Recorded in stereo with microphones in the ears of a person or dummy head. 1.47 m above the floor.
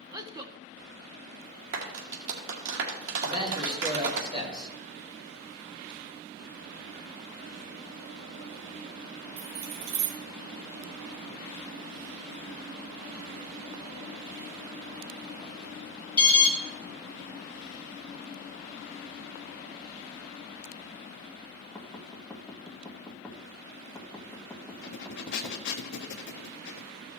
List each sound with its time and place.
0.1 s a woman speaking: 20° right (ahead or behind), 0.8 m
1.7 s a clap: 70° right (ahead or behind), 2 m
3.2 s a man speaking: 30° right (ahead or behind), 3 m
9.4 s keys jangling: 70° right (ahead or behind), 2.5 m
16.2 s an alarm: 10° left (ahead or behind), 1.9 m
21.8 s knocking: 5° left (ahead or behind), 1.3 m
24.7 s breathing: 55° left (ahead or behind), 0.8 m